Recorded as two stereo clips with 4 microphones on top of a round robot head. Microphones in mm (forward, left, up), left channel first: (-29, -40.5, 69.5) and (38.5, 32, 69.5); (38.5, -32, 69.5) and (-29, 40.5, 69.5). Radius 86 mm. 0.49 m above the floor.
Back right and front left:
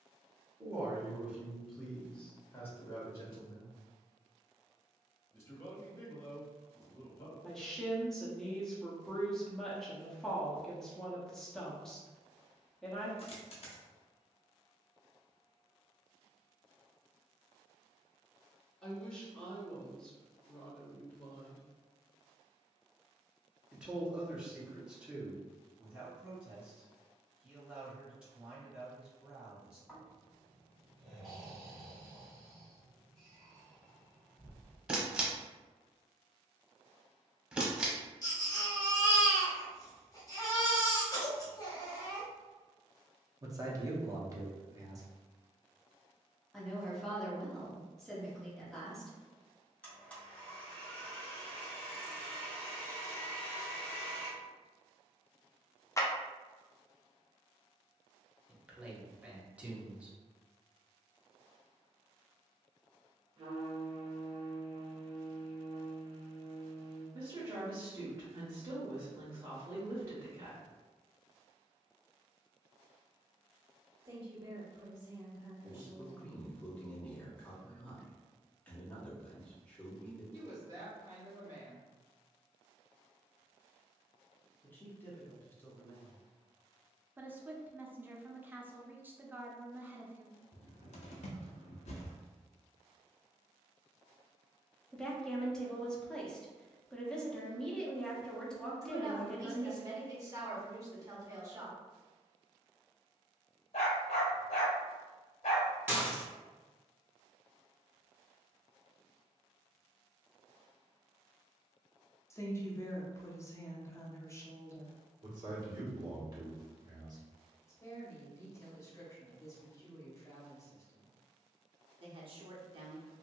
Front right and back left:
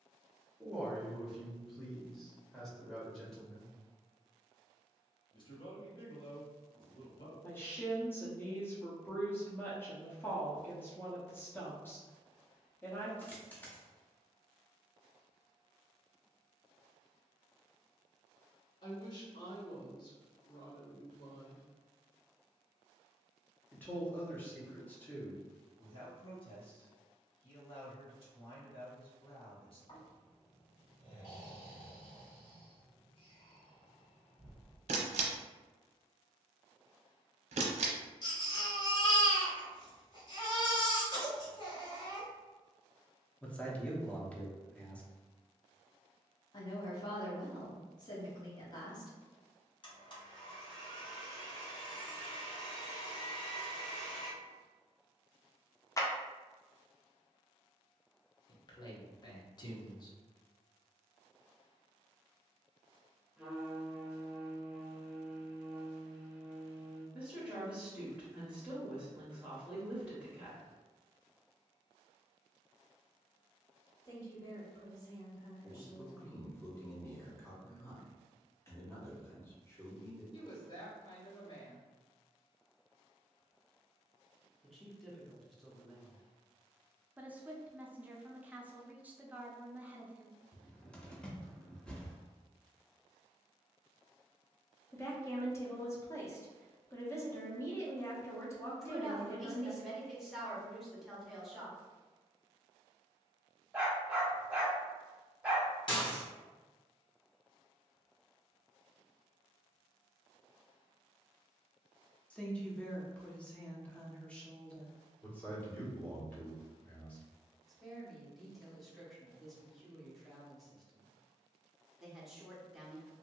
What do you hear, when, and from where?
0.6 s a man speaking: 55° left, 1.3 m; by 3.7 s 130° right, 1.5 m
5.3 s a man speaking: 75° right, 1.7 m
7.4 s a woman speaking: 55° right, 0.8 m
13.2 s a dropped coin: 120° right, 0.7 m
18.8 s a woman speaking: 55° right, 1.6 m
23.7 s a man speaking: 20° right, 1.2 m
25.8 s a man speaking: 35° right, 1.7 m
29.9 s snoring: 45° right, 1.9 m
34.9 s a camera shutter: 125° left, 0.6 m
38.2 s a baby crying: 85° right, 1.4 m
43.4 s a man speaking: 25° left, 0.9 m
46.5 s a woman speaking: 50° right, 1.0 m
49.8 s a blender: 60° right, 1.3 m
56.0 s a clap: 90° right, 0.7 m
58.5 s a man speaking: 30° right, 1.0 m
63.4 s a trumpet: 55° left, 1.1 m
67.1 s a woman speaking: 60° left, 1.2 m
74.0 s a woman speaking: 5° right, 1.8 m
75.6 s a man speaking: 70° right, 1.2 m
80.3 s a woman speaking: 5° right, 1.9 m
84.6 s a man speaking: 135° right, 0.9 m
87.2 s a woman speaking: 85° left, 0.7 m
90.5 s a cupboard door: 130° right, 0.5 m
94.9 s a woman speaking: 60° right, 0.9 m
98.8 s a woman speaking: 45° left, 1.3 m
103.7 s a dog barking: 150° right, 0.8 m
105.9 s dishes clattering: 25° right, 1.3 m
112.3 s a woman speaking: 115° right, 0.9 m
115.2 s a man speaking: 20° left, 1.6 m
117.7 s a woman speaking: 140° right, 1.4 m
122.0 s a woman speaking: 45° left, 1.1 m